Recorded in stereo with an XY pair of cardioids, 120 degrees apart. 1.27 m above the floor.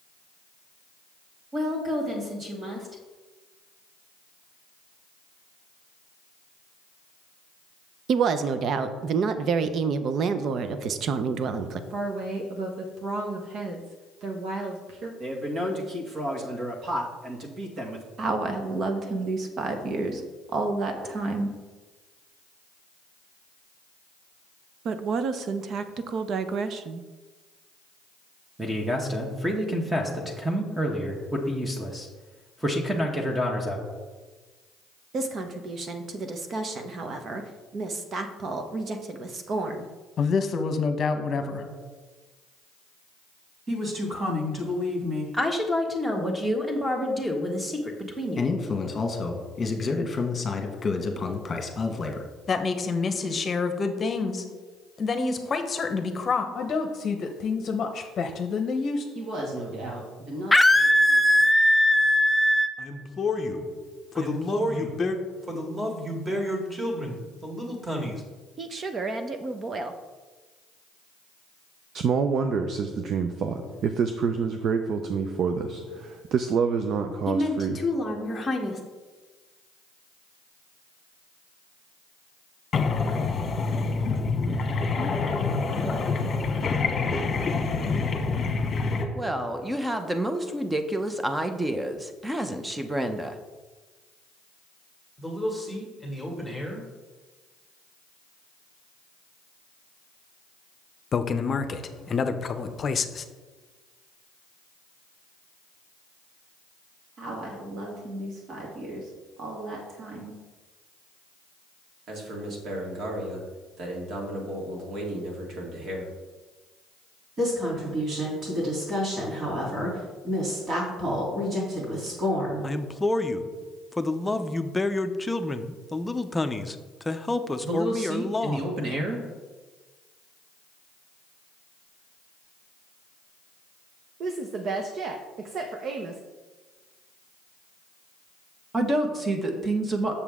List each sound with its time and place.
1.5 s a woman speaking: 35° right, 2.5 m
8.1 s a woman speaking: 55° right, 0.6 m
11.9 s a woman speaking: 70° right, 1.1 m
15.2 s a man speaking: 50° right, 1.9 m
18.2 s a woman speaking: 45° right, 1.2 m
24.9 s a woman speaking: 55° right, 0.7 m
28.6 s a man speaking: 10° right, 1.1 m
35.1 s a woman speaking: 45° right, 1.0 m
40.2 s a man speaking: 45° left, 0.9 m
43.7 s a woman speaking: 35° right, 2.5 m
45.3 s a woman speaking: 10° right, 1.5 m
48.4 s a man speaking: 30° left, 1.3 m
52.5 s a woman speaking: 30° left, 1.0 m
56.5 s a woman speaking: 45° left, 0.8 m
59.1 s a woman speaking: 60° right, 2 m
60.5 s a scream: 5° left, 0.7 m
62.8 s a man speaking: 25° left, 0.7 m
64.2 s a man speaking: 20° right, 1.9 m
68.6 s a woman speaking: 35° right, 0.8 m
72.0 s a man speaking: 55° right, 0.5 m
77.3 s a woman speaking: 15° left, 0.9 m
82.7 s breathing: 35° left, 1.2 m
89.2 s a woman speaking: 10° right, 0.7 m
95.2 s a man speaking: 5° right, 1.9 m
101.1 s a man speaking: 35° left, 0.6 m
107.2 s a woman speaking: 55° right, 2.5 m
112.1 s a man speaking: 60° right, 2.5 m
117.4 s a woman speaking: 50° right, 3 m
122.6 s a man speaking: 10° left, 0.6 m
127.6 s a man speaking: 50° right, 1.8 m
134.2 s a woman speaking: 55° right, 0.8 m
138.7 s a woman speaking: 25° right, 1.4 m